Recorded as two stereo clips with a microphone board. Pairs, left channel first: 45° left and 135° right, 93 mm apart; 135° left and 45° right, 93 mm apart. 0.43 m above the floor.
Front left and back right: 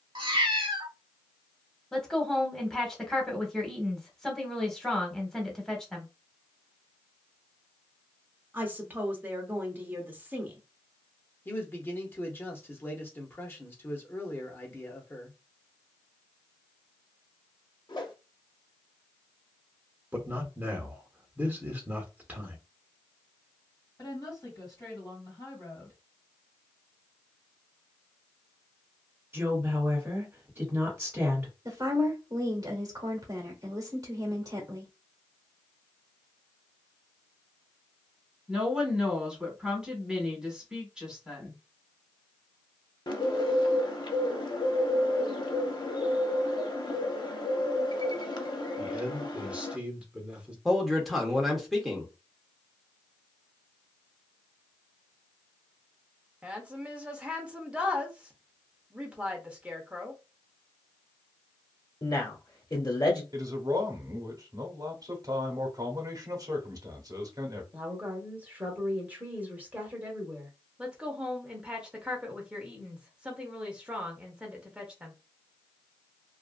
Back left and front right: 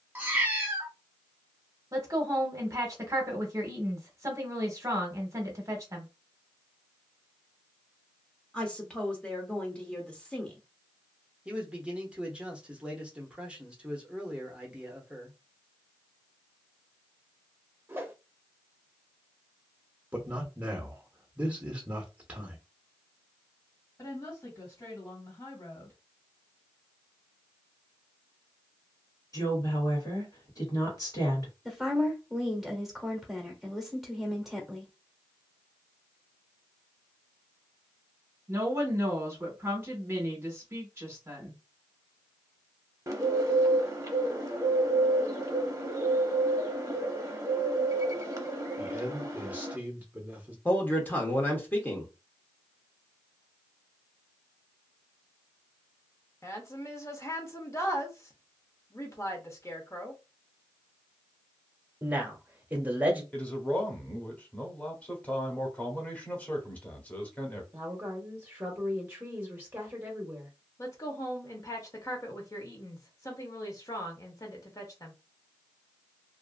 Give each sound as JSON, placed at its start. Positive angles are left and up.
{"t": 0.1, "sound": "a cat meowing", "azimuth_deg": -115, "distance_m": 0.7}
{"t": 1.9, "sound": "a woman speaking", "azimuth_deg": -35, "distance_m": 1.0}
{"t": 8.5, "sound": "a woman speaking", "azimuth_deg": -165, "distance_m": 0.7}
{"t": 11.4, "sound": "a man speaking", "azimuth_deg": 15, "distance_m": 0.9}
{"t": 17.9, "sound": "a whoosh", "azimuth_deg": 15, "distance_m": 0.6}
{"t": 20.1, "sound": "a man speaking", "azimuth_deg": -95, "distance_m": 0.7}
{"t": 24.0, "sound": "a woman speaking", "azimuth_deg": 80, "distance_m": 2.0}
{"t": 29.3, "sound": "a woman speaking", "azimuth_deg": 160, "distance_m": 1.8}
{"t": 31.6, "sound": "a woman speaking", "azimuth_deg": -130, "distance_m": 1.1}
{"t": 38.5, "sound": "a woman speaking", "azimuth_deg": -65, "distance_m": 1.2}
{"t": 43.1, "sound": "a bird", "azimuth_deg": 10, "distance_m": 0.6}
{"t": 48.8, "sound": "a man speaking", "azimuth_deg": -75, "distance_m": 0.8}
{"t": 50.6, "sound": "a man speaking", "azimuth_deg": 135, "distance_m": 0.9}
{"t": 56.4, "sound": "a woman speaking", "azimuth_deg": 155, "distance_m": 0.8}
{"t": 62.0, "sound": "a man speaking", "azimuth_deg": 20, "distance_m": 1.1}
{"t": 63.3, "sound": "a man speaking", "azimuth_deg": -155, "distance_m": 1.0}
{"t": 67.7, "sound": "a woman speaking", "azimuth_deg": -85, "distance_m": 0.9}
{"t": 70.8, "sound": "a woman speaking", "azimuth_deg": 155, "distance_m": 1.0}